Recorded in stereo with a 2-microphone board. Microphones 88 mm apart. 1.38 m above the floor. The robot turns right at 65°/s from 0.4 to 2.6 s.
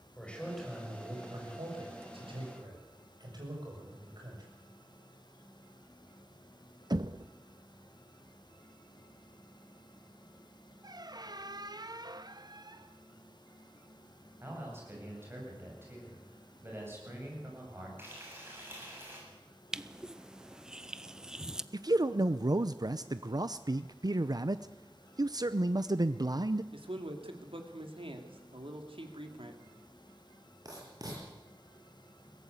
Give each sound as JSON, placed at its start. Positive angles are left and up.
{"t": 0.2, "sound": "a man speaking", "azimuth_deg": 170, "distance_m": 7.0}
{"t": 6.9, "sound": "knocking", "side_deg": -50, "distance_m": 0.8}
{"t": 10.8, "sound": "a squeak", "side_deg": -50, "distance_m": 0.8}
{"t": 14.4, "sound": "a man speaking", "side_deg": -25, "distance_m": 8.5}
{"t": 18.0, "sound": "frying", "side_deg": -25, "distance_m": 7.5}
{"t": 19.7, "sound": "crushing", "side_deg": -5, "distance_m": 0.6}
{"t": 21.7, "sound": "a man speaking", "side_deg": -45, "distance_m": 0.5}
{"t": 26.7, "sound": "a man speaking", "side_deg": -80, "distance_m": 2.5}
{"t": 30.6, "sound": "writing", "side_deg": -45, "distance_m": 7.5}